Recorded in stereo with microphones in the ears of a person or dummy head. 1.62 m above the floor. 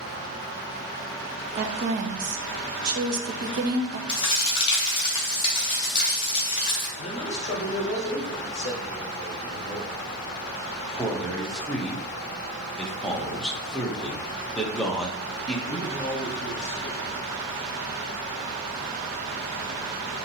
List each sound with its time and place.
1.6 s a woman speaking: 45° right (ahead or behind), 0.6 m
4.1 s a crack: 25° left (ahead or behind), 1.1 m
7.0 s a man speaking: 35° left (ahead or behind), 1.1 m
11.0 s a man speaking: centre (ahead or behind), 0.9 m
15.7 s a man speaking: 45° left (ahead or behind), 1.3 m